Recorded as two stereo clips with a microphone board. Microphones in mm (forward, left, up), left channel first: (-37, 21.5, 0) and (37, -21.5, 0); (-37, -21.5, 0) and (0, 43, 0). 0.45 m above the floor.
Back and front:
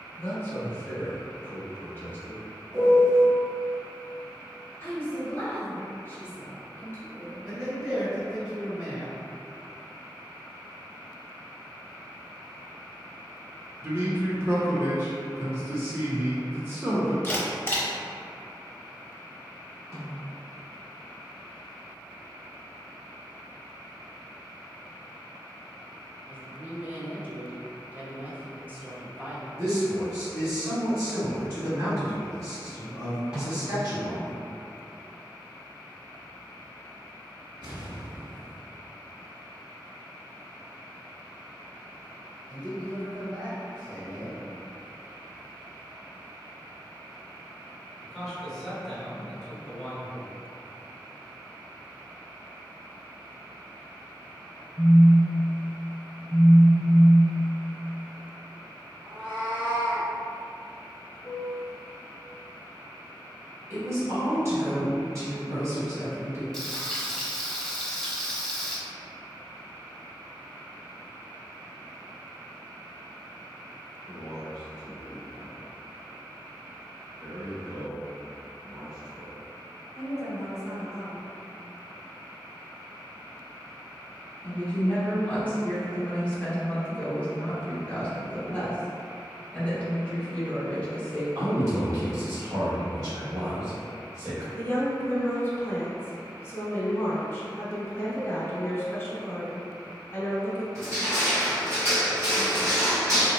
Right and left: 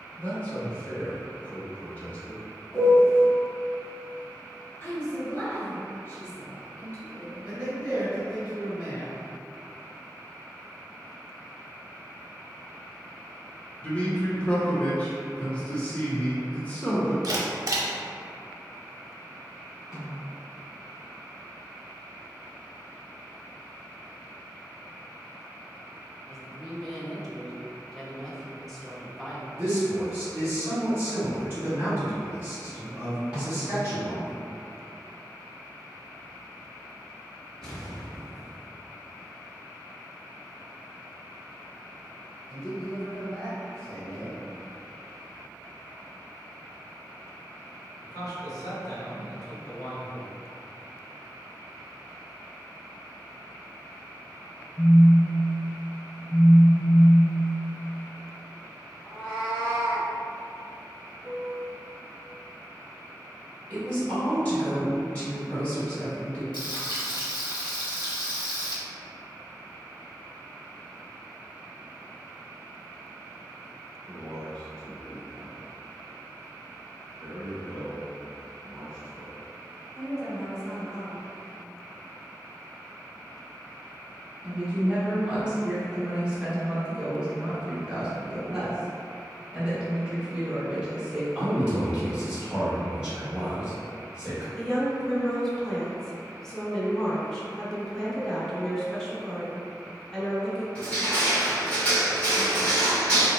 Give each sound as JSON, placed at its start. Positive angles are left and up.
{"t": 0.2, "sound": "a man speaking", "azimuth_deg": -175, "distance_m": 0.9}
{"t": 2.7, "sound": "a piano", "azimuth_deg": -5, "distance_m": 1.6}
{"t": 4.8, "sound": "a woman speaking", "azimuth_deg": -170, "distance_m": 1.5}
{"t": 7.5, "sound": "a man speaking", "azimuth_deg": 5, "distance_m": 0.9}
{"t": 13.8, "sound": "a man speaking", "azimuth_deg": -65, "distance_m": 0.8}
{"t": 17.2, "sound": "a camera shutter", "azimuth_deg": 90, "distance_m": 0.8}
{"t": 19.9, "sound": "a snare drum", "azimuth_deg": -20, "distance_m": 1.6}
{"t": 26.3, "sound": "a woman speaking", "azimuth_deg": -40, "distance_m": 0.7}
{"t": 29.6, "sound": "a man speaking", "azimuth_deg": 15, "distance_m": 1.7}
{"t": 33.3, "sound": "a snare drum", "azimuth_deg": 20, "distance_m": 1.2}
{"t": 37.6, "sound": "an explosion", "azimuth_deg": -40, "distance_m": 1.2}
{"t": 42.5, "sound": "a man speaking", "azimuth_deg": -40, "distance_m": 1.7}
{"t": 48.0, "sound": "a man speaking", "azimuth_deg": -130, "distance_m": 1.1}
{"t": 54.8, "sound": "a phone buzzing", "azimuth_deg": -70, "distance_m": 0.9}
{"t": 59.0, "sound": "a cat meowing", "azimuth_deg": -15, "distance_m": 1.1}
{"t": 61.2, "sound": "a piano", "azimuth_deg": 140, "distance_m": 0.9}
{"t": 63.7, "sound": "a woman speaking", "azimuth_deg": -55, "distance_m": 1.6}
{"t": 66.5, "sound": "frying", "azimuth_deg": -130, "distance_m": 0.9}
{"t": 74.1, "sound": "a man speaking", "azimuth_deg": -45, "distance_m": 1.2}
{"t": 80.0, "sound": "a woman speaking", "azimuth_deg": -40, "distance_m": 1.2}
{"t": 84.4, "sound": "a woman speaking", "azimuth_deg": 110, "distance_m": 1.1}
{"t": 91.3, "sound": "a man speaking", "azimuth_deg": -10, "distance_m": 1.3}
{"t": 94.5, "sound": "a woman speaking", "azimuth_deg": 165, "distance_m": 0.8}
{"t": 100.8, "sound": "crushing", "azimuth_deg": -55, "distance_m": 1.1}